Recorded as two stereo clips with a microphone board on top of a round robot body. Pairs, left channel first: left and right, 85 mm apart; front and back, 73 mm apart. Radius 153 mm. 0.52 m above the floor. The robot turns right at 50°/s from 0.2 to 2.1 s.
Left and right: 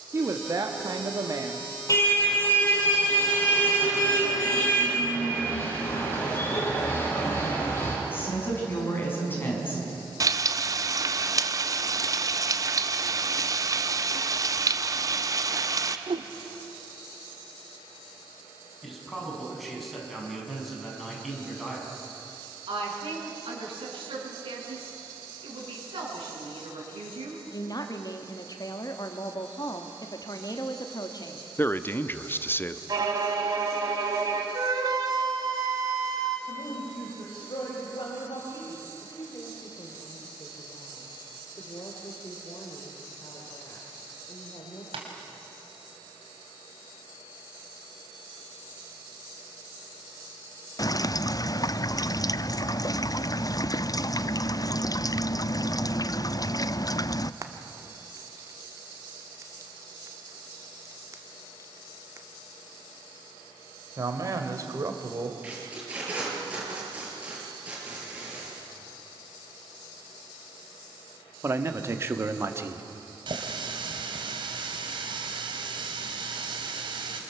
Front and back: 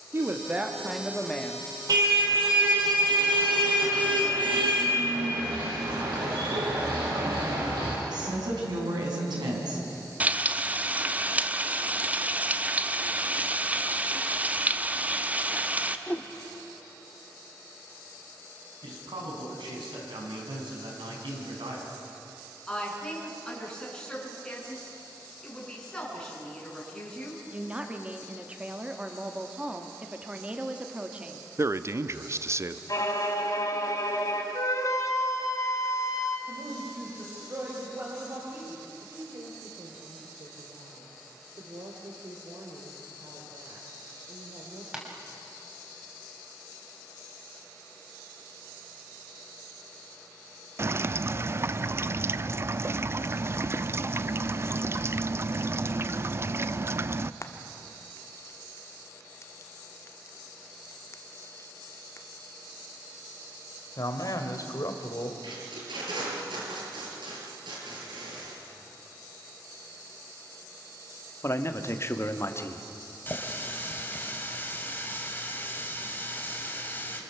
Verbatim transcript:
He was that kind of a man. Sense of humor is intense. It's probable that she has set down the events of that night in her diary. I think, under such circumstances, it would be selfish in me to refuse you. Do not remain in a trailer or mobile home if a tornado is approaching. Very dangerous, to say the least. You've destroyed the clever Buffy. If you dare anything wrong, say goodbye. The dwarf received warning of his powers back, and you have no protection. Now man is corruptible. But I never take sugar in my tea.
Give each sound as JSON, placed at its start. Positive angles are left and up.
{"t": 0.1, "sound": "a woman speaking", "azimuth_deg": -135, "distance_m": 1.7}
{"t": 1.9, "sound": "a car horn", "azimuth_deg": 140, "distance_m": 8.0}
{"t": 8.1, "sound": "a woman speaking", "azimuth_deg": 155, "distance_m": 6.5}
{"t": 10.2, "sound": "frying", "azimuth_deg": -115, "distance_m": 1.3}
{"t": 16.1, "sound": "a whoosh", "azimuth_deg": -70, "distance_m": 1.0}
{"t": 18.8, "sound": "a man speaking", "azimuth_deg": 180, "distance_m": 7.0}
{"t": 22.7, "sound": "a woman speaking", "azimuth_deg": -80, "distance_m": 7.5}
{"t": 27.5, "sound": "a woman speaking", "azimuth_deg": 110, "distance_m": 1.8}
{"t": 31.6, "sound": "a man speaking", "azimuth_deg": 145, "distance_m": 1.0}
{"t": 32.9, "sound": "a violin", "azimuth_deg": -45, "distance_m": 3.0}
{"t": 34.5, "sound": "a flute", "azimuth_deg": -45, "distance_m": 2.0}
{"t": 36.5, "sound": "a man speaking", "azimuth_deg": 120, "distance_m": 4.5}
{"t": 39.0, "sound": "a woman speaking", "azimuth_deg": 140, "distance_m": 3.0}
{"t": 44.9, "sound": "tapping", "azimuth_deg": -100, "distance_m": 4.5}
{"t": 50.8, "sound": "dripping", "azimuth_deg": 130, "distance_m": 0.6}
{"t": 57.4, "sound": "frying", "azimuth_deg": -45, "distance_m": 1.6}
{"t": 64.0, "sound": "a man speaking", "azimuth_deg": -40, "distance_m": 2.5}
{"t": 65.4, "sound": "tape being pulled", "azimuth_deg": -165, "distance_m": 6.5}
{"t": 71.4, "sound": "a man speaking", "azimuth_deg": -40, "distance_m": 1.9}
{"t": 73.3, "sound": "a running tap", "azimuth_deg": -65, "distance_m": 2.5}